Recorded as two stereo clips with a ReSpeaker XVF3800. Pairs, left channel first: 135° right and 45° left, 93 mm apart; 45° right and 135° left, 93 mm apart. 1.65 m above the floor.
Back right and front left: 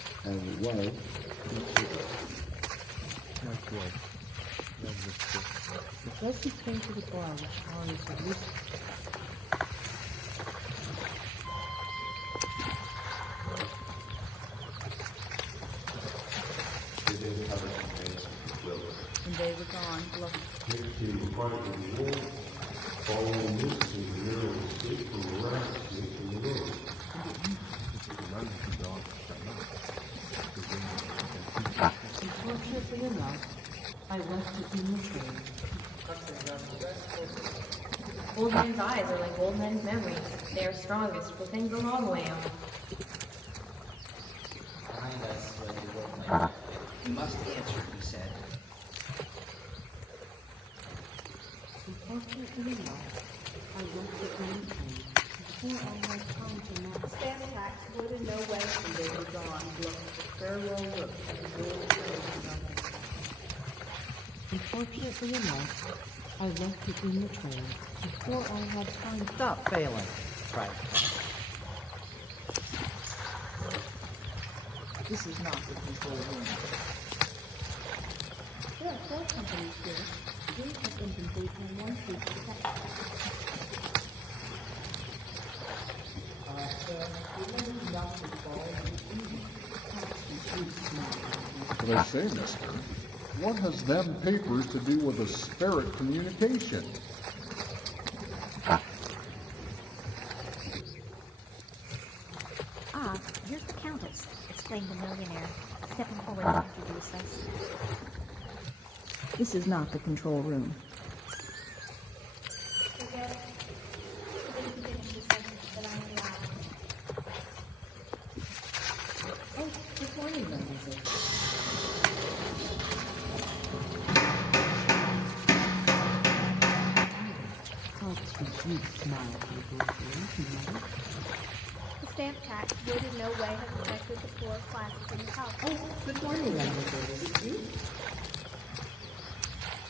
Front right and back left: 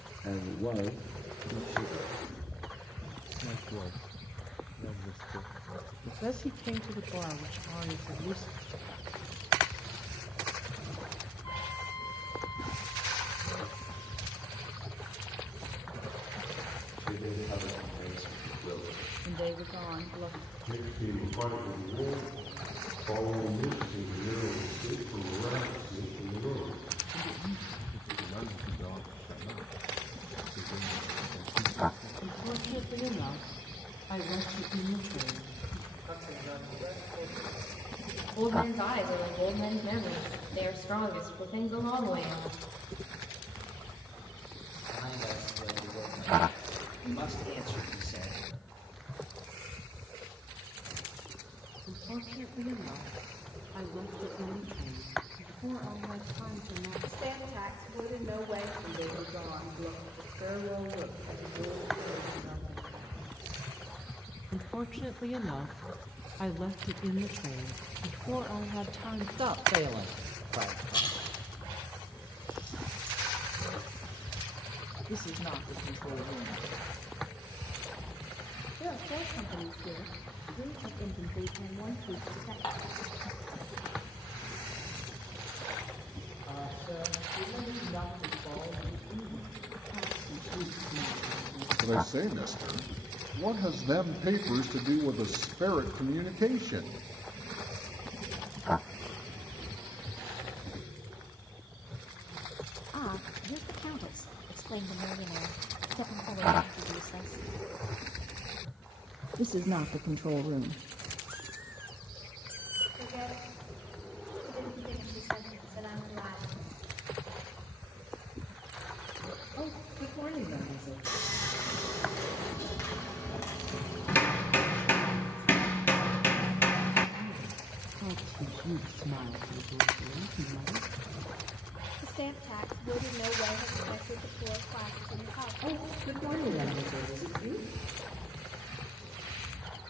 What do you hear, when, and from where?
0.2 s a man speaking: 105° right, 1.1 m
3.4 s a man speaking: 35° right, 0.5 m
6.2 s a woman speaking: 35° left, 0.8 m
11.4 s a trumpet: 50° right, 2.5 m
17.0 s a man speaking: 65° right, 8.5 m
19.2 s a woman speaking: 160° left, 1.2 m
20.7 s a man speaking: 15° left, 7.5 m
27.1 s a man speaking: 45° right, 1.6 m
32.2 s a woman speaking: 10° right, 3 m
36.0 s a man speaking: 85° left, 6.5 m
38.4 s a woman speaking: 35° right, 4 m
44.9 s a man speaking: 15° right, 7.5 m
47.0 s a man speaking: 60° right, 4 m
51.9 s a woman speaking: 65° left, 2.5 m
57.0 s a woman speaking: 75° left, 5.5 m
58.8 s a woman speaking: 125° left, 2.5 m
64.5 s a woman speaking: 130° right, 0.8 m
69.4 s a man speaking: 150° left, 1.2 m
70.9 s a splash: 20° right, 3 m
75.1 s a woman speaking: 10° right, 1.9 m
78.8 s a woman speaking: 15° left, 1.8 m
82.6 s dishes clattering: 65° right, 1.7 m
86.5 s a man speaking: 20° left, 6 m
89.1 s a woman speaking: 25° left, 4.5 m
91.8 s a man speaking: straight behind, 1.1 m
102.9 s a woman speaking: 70° right, 0.7 m
109.4 s a woman speaking: 160° left, 0.5 m
111.3 s a cat meowing: 75° left, 1.2 m
113.0 s a woman speaking: 70° left, 6.5 m
119.6 s a woman speaking: 75° right, 3 m
121.0 s sawing: 15° left, 2.5 m
124.1 s hammering: 100° right, 1.5 m
127.2 s a woman speaking: 150° left, 1.0 m
132.0 s a woman speaking: 30° right, 1.0 m
135.6 s a woman speaking: 110° left, 3.5 m